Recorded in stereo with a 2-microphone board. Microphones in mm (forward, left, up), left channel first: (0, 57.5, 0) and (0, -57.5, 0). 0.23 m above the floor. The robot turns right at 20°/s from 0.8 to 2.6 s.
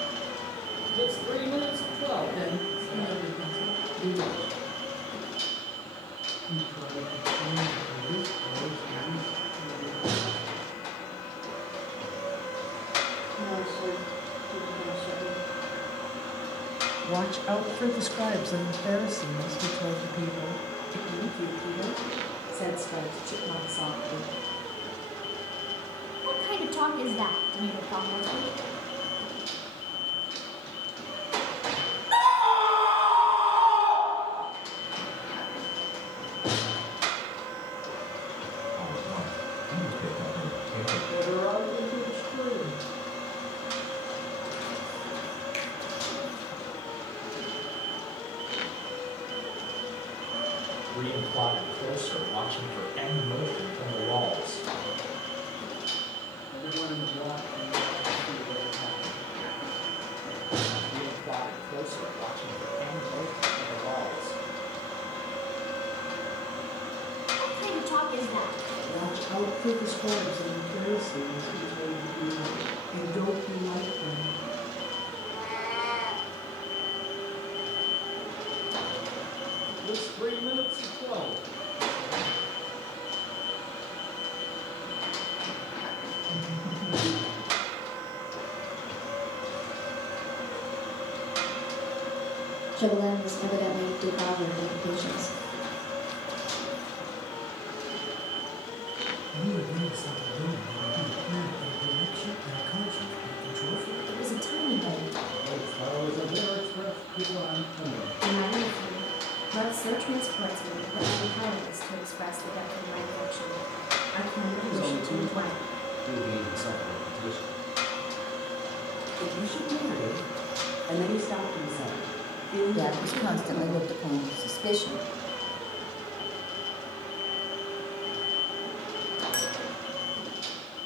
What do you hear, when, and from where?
0.9 s a man speaking: 50° right, 5 m; by 3.2 s 20° right, 5 m
2.3 s a woman speaking: 5° right (ahead or behind), 3.5 m; by 4.5 s centre (ahead or behind), 3.5 m
6.5 s a man speaking: centre (ahead or behind), 4 m
13.4 s a woman speaking: 45° right (ahead or behind), 5.5 m
17.0 s a woman speaking: 5° right (ahead or behind), 1.0 m
21.1 s a woman speaking: 25° left (ahead or behind), 4.5 m
26.2 s a woman speaking: 45° right (ahead or behind), 1.3 m
32.1 s a scream: 50° right (ahead or behind), 3 m
38.8 s a man speaking: 40° right (ahead or behind), 2.5 m
41.1 s a woman speaking: 45° left (ahead or behind), 3.5 m
45.5 s a finger snap: 60° left (ahead or behind), 2 m
50.9 s a man speaking: 10° left (ahead or behind), 3 m
56.5 s a man speaking: 45° left (ahead or behind), 3.5 m
60.9 s a man speaking: 35° right (ahead or behind), 3.5 m
67.4 s a woman speaking: 55° left (ahead or behind), 2 m
68.8 s a woman speaking: 30° left (ahead or behind), 4.5 m
75.2 s a cat meowing: 5° left (ahead or behind), 1.7 m
79.8 s a man speaking: 20° right (ahead or behind), 3 m
86.3 s laughter: 65° right (ahead or behind), 3.5 m
92.8 s a woman speaking: 50° left (ahead or behind), 4 m
99.3 s a man speaking: 40° right (ahead or behind), 2.5 m
104.1 s a woman speaking: 30° left (ahead or behind), 2.5 m
105.4 s a man speaking: 20° right (ahead or behind), 4 m
108.2 s a woman speaking: 40° left (ahead or behind), 3 m
114.6 s a man speaking: 40° right (ahead or behind), 1.4 m
119.2 s a woman speaking: 15° right (ahead or behind), 1.3 m
122.8 s a woman speaking: 35° left (ahead or behind), 1.1 m
129.3 s a bell: 15° right (ahead or behind), 1.7 m